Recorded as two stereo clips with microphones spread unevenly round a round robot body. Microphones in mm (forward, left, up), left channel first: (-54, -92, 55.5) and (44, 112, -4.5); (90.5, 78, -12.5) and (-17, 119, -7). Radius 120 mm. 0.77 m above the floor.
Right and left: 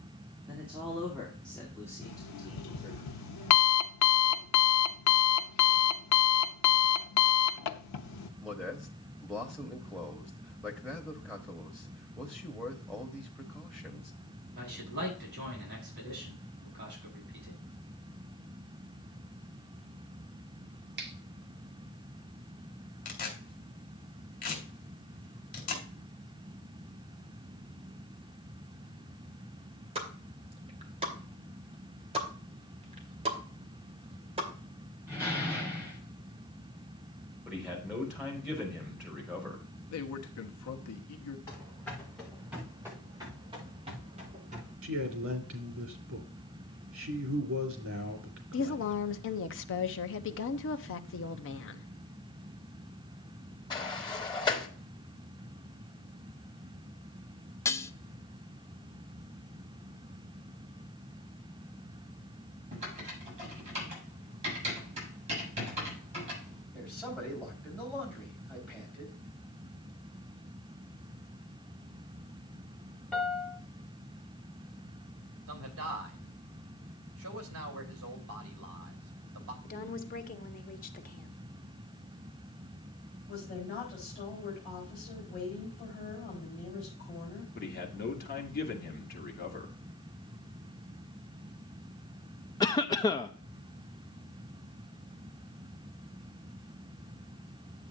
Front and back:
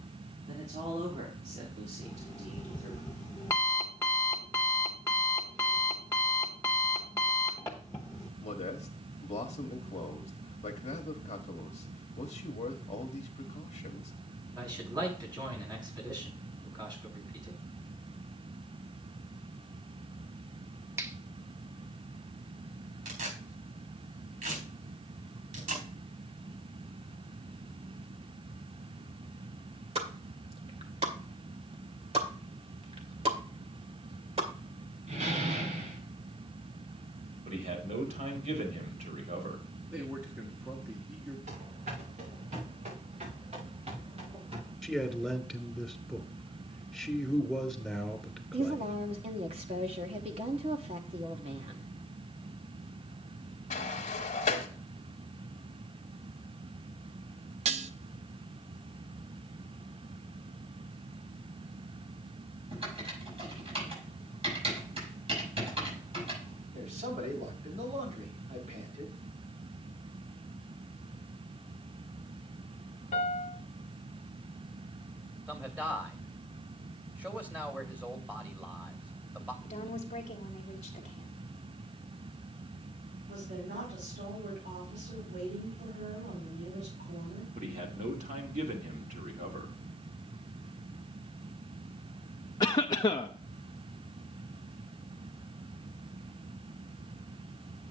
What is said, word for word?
Then it's all over, said Lucy to the teenager. Modeste blossomed and closed, like that of Catullus. Was she worth all these precautions? I should like to join an expedition, Lukashka repeated. But he had no time given him to recover. They were to confront the eager... She had lent him this book. She who was now but clay. These alarms and the exposure had begun to affect the old man. There's somebody locked in the laundry, I panted. Some have died. Show us now where his old body lies. The bo Dawn was breaking when they reached the camp. Was there not a stalwart officer waiting for her on the nearest corner? But he had no time given him to recover.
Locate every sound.
0.5 s a man speaking: 140° left, 2.5 m; by 3.0 s 175° left, 2.5 m
2.0 s an alarm clock: 100° right, 0.8 m
8.4 s a man speaking: 20° right, 1.1 m
14.6 s a man speaking: 110° left, 7.5 m
21.0 s a finger snap: 90° left, 1.5 m
23.1 s tearing paper: 170° right, 3.5 m
29.9 s a pop: 130° left, 2 m
35.1 s a door slam: 150° left, 4 m
37.5 s a man speaking: 150° left, 4.5 m
39.9 s a man speaking: 125° right, 1.2 m
41.5 s running footsteps: 170° left, 5 m; by 44.7 s 125° left, 6.5 m
44.8 s a man speaking: 70° left, 3 m
48.5 s a woman speaking: 155° right, 1.0 m
53.7 s a sliding door: 50° right, 1.2 m
57.6 s dishes clattering: 160° left, 0.5 m
62.7 s typing on a keyboard: 125° left, 6.5 m
66.7 s a man speaking: 155° left, 4.5 m
73.1 s a piano: 40° right, 0.6 m
75.5 s a man speaking: 80° left, 3 m
79.6 s a woman speaking: 55° right, 1.4 m
83.3 s a woman speaking: 175° right, 4.5 m
87.5 s a man speaking: 170° right, 2.5 m
92.6 s a cough: 30° right, 0.5 m